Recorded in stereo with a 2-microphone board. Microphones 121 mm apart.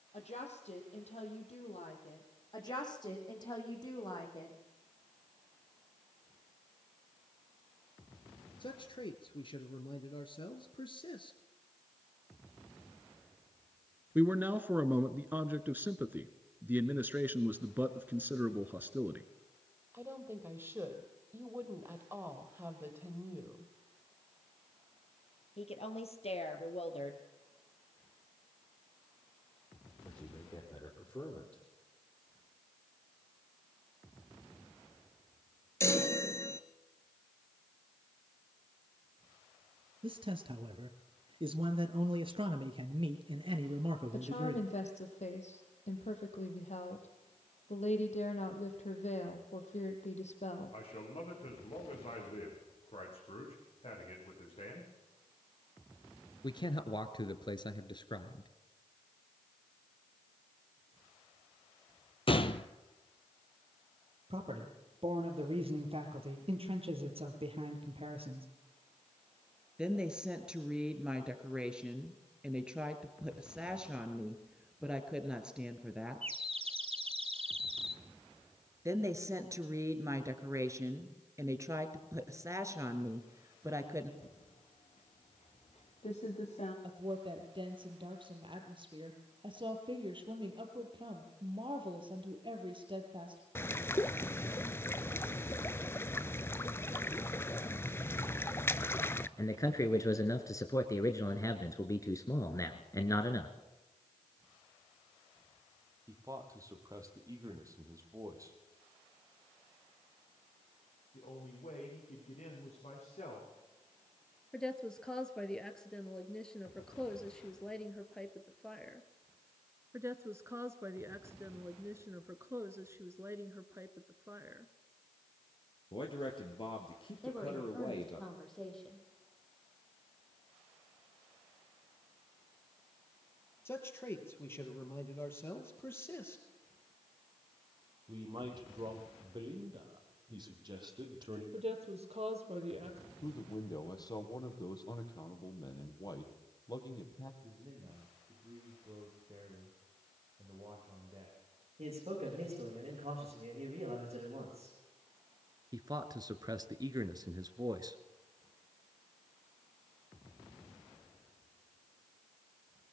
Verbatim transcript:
Adjust it until you do like it. Adjust it until you do like it. Such traits, we should have reminded ourselves, persist. We were now for a moment the object of sympathy. The administration was the butt of considerable hostility. I don't think I should. You wouldn't at all have the tenure. He could only stare, bewildered. But you may get better preferment. This test, however, is one that only astronomy can meet in any remarkable degree. The charm invests a face, imperfectly beheld. The lady dare not lift her veil, for fear it be dispelled. I shall love it as long as I live, cried Scrooge, patting it with his hand. We cannot walk to the place I have described. Property, born of the reasoning faculty, entrenches itself behind comparisons. Then they sent to read my declaration, and they tried to put a sash on me, but I could not stand for that. Then they sent to read my declaration, and they tried to put a sash on me, but I couldn't. This is the sound athwart that dense and darksome atmosphere. I saw a figure swimming upward come, marvelous unto every steadfast. And the country which was enough to support the original inhabitants will be too small now, and not enough. He fought to suppress the eagerness in his voice. The only way he could get in was by stealth. Her death was caused by the accidental ignition of her clothes as she was lighting her pipe at the fire. Her death was caused by the accidental ignition of her clothes as she was lighting her pipe at the fire. Boy directed Bob to keep the cutter away, but conversation. Such traits, we should have reminded ourselves, persist. We might drop Belinda, he suggested, turning. Her death was caused by the act. Through the window, I saw one of those unaccountable men in white, lugging a Captain Midnight, the breeze blows fairly, and the watch on deck. He had spoken hastily and incautiously, and he realized it at once. He fought to suppress the eagerness in his voice.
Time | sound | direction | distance
0.1 | a woman speaking | 65° left (ahead or behind) | 4.5 m
2.5 | a woman speaking | 35° left (ahead or behind) | 5 m
8.6 | a man speaking | 45° left (ahead or behind) | 1.5 m
14.2 | a man speaking | 15° right (ahead or behind) | 1.1 m
19.9 | a woman speaking | 20° right (ahead or behind) | 3 m
25.6 | a woman speaking | 60° left (ahead or behind) | 2.5 m
30.0 | a man speaking | 20° left (ahead or behind) | 4 m
35.8 | a chime | 25° left (ahead or behind) | 1.0 m
40.0 | a man speaking | 50° right (ahead or behind) | 1.5 m
44.1 | a woman speaking | 70° left (ahead or behind) | 3 m
50.7 | a man speaking | 50° left (ahead or behind) | 8 m
56.4 | a man speaking | 40° left (ahead or behind) | 1.4 m
62.3 | a gunshot | 50° left (ahead or behind) | 1.0 m
64.3 | a man speaking | 50° right (ahead or behind) | 3 m
69.8 | a woman speaking | 5° right (ahead or behind) | 1.7 m
76.2 | a bird | 55° right (ahead or behind) | 0.8 m
78.8 | a woman speaking | 25° right (ahead or behind) | 1.9 m
84.2 | typing on a keyboard | 65° left (ahead or behind) | 4.5 m
86.8 | a woman speaking | 45° right (ahead or behind) | 3.5 m
93.5 | a bird | 20° left (ahead or behind) | 0.5 m
99.4 | a man speaking | 30° left (ahead or behind) | 1.2 m
106.1 | a man speaking | 30° right (ahead or behind) | 3.5 m
111.1 | a man speaking | 60° left (ahead or behind) | 7.5 m
114.5 | a woman speaking | 5° left (ahead or behind) | 1.9 m
119.9 | a woman speaking | 20° right (ahead or behind) | 1.2 m
125.9 | a man speaking | 45° left (ahead or behind) | 2 m
127.2 | a woman speaking | 5° left (ahead or behind) | 5 m
133.7 | a man speaking | 20° left (ahead or behind) | 3 m
138.1 | a man speaking | 40° right (ahead or behind) | 4.5 m
141.5 | a woman speaking | 60° right (ahead or behind) | 3.5 m
143.2 | a man speaking | 35° left (ahead or behind) | 3.5 m
147.4 | a man speaking | 30° right (ahead or behind) | 6 m
151.8 | a man speaking | 60° right (ahead or behind) | 9 m
155.7 | a man speaking | 35° right (ahead or behind) | 1.3 m